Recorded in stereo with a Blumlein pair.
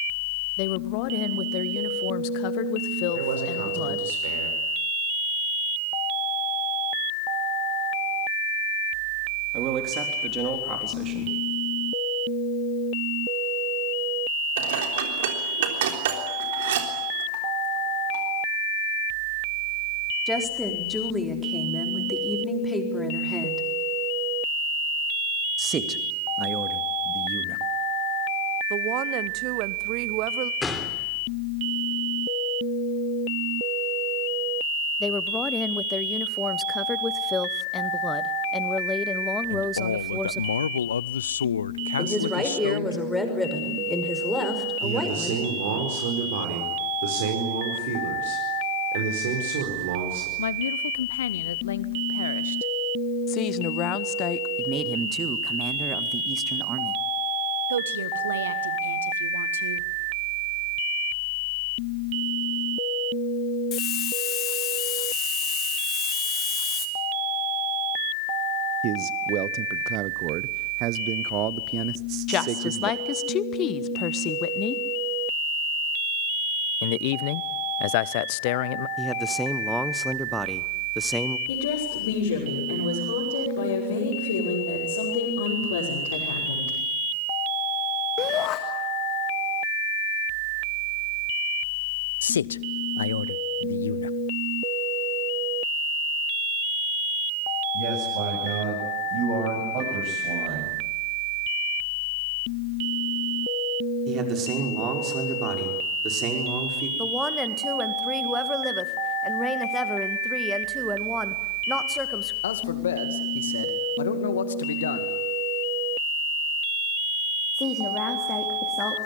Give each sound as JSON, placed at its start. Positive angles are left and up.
{"t": 0.6, "sound": "a woman speaking", "azimuth_deg": 45, "distance_m": 1.6}
{"t": 3.1, "sound": "a man speaking", "azimuth_deg": -60, "distance_m": 6.0}
{"t": 9.5, "sound": "a man speaking", "azimuth_deg": -30, "distance_m": 3.5}
{"t": 14.6, "sound": "dishes clattering", "azimuth_deg": -55, "distance_m": 3.5}
{"t": 20.3, "sound": "a woman speaking", "azimuth_deg": 5, "distance_m": 4.0}
{"t": 25.6, "sound": "a man speaking", "azimuth_deg": -25, "distance_m": 1.9}
{"t": 28.7, "sound": "a woman speaking", "azimuth_deg": -40, "distance_m": 1.1}
{"t": 30.6, "sound": "a gunshot", "azimuth_deg": 5, "distance_m": 3.0}
{"t": 35.0, "sound": "a woman speaking", "azimuth_deg": 15, "distance_m": 1.0}
{"t": 39.5, "sound": "a man speaking", "azimuth_deg": 70, "distance_m": 0.5}
{"t": 42.0, "sound": "a woman speaking", "azimuth_deg": 10, "distance_m": 5.5}
{"t": 44.8, "sound": "a man speaking", "azimuth_deg": -55, "distance_m": 5.0}
{"t": 50.4, "sound": "a woman speaking", "azimuth_deg": 65, "distance_m": 1.0}
{"t": 53.3, "sound": "a woman speaking", "azimuth_deg": 35, "distance_m": 1.1}
{"t": 54.6, "sound": "a man speaking", "azimuth_deg": -25, "distance_m": 1.8}
{"t": 57.7, "sound": "a woman speaking", "azimuth_deg": -65, "distance_m": 1.5}
{"t": 63.7, "sound": "a hiss", "azimuth_deg": 35, "distance_m": 3.0}
{"t": 68.8, "sound": "a man speaking", "azimuth_deg": -40, "distance_m": 1.0}
{"t": 72.3, "sound": "a woman speaking", "azimuth_deg": 30, "distance_m": 1.2}
{"t": 76.8, "sound": "a man speaking", "azimuth_deg": 50, "distance_m": 0.5}
{"t": 79.0, "sound": "a man speaking", "azimuth_deg": 0, "distance_m": 1.3}
{"t": 81.5, "sound": "a woman speaking", "azimuth_deg": 60, "distance_m": 6.0}
{"t": 88.2, "sound": "a shout", "azimuth_deg": 35, "distance_m": 1.8}
{"t": 92.2, "sound": "a man speaking", "azimuth_deg": 65, "distance_m": 0.6}
{"t": 97.7, "sound": "a man speaking", "azimuth_deg": -45, "distance_m": 8.0}
{"t": 104.1, "sound": "a man speaking", "azimuth_deg": -35, "distance_m": 5.5}
{"t": 107.0, "sound": "a woman speaking", "azimuth_deg": 5, "distance_m": 2.5}
{"t": 112.4, "sound": "a man speaking", "azimuth_deg": 65, "distance_m": 2.0}
{"t": 117.5, "sound": "a woman speaking", "azimuth_deg": 25, "distance_m": 2.5}